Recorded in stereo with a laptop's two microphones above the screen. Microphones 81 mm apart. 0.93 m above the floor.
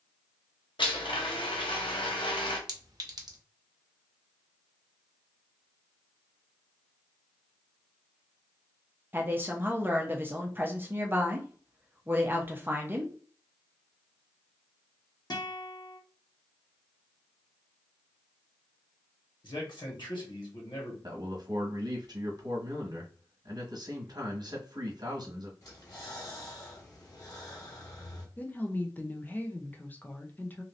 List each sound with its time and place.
0.8 s a blender: 75° left (ahead or behind), 0.8 m
2.7 s a clink: 50° right (ahead or behind), 0.8 m
9.1 s a woman speaking: 25° right (ahead or behind), 0.6 m
15.3 s a guitar: 55° left (ahead or behind), 0.8 m
19.4 s a man speaking: 65° left (ahead or behind), 1.5 m
21.0 s a man speaking: 55° right (ahead or behind), 1.5 m
25.6 s breathing: 45° left (ahead or behind), 1.6 m
28.4 s a woman speaking: 20° left (ahead or behind), 0.5 m